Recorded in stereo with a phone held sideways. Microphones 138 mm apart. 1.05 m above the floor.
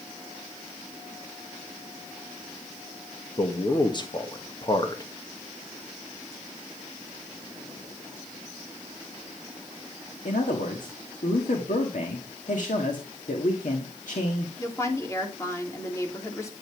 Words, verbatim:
The world's falling apart. In other words, Luther Burbank has shown us that we can change. You'll find the air fine and the neighborhood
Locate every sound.
3.4 s a man speaking: 35° left (ahead or behind), 1.6 m
10.2 s a man speaking: 70° left (ahead or behind), 1.9 m
14.6 s a woman speaking: 20° left (ahead or behind), 3 m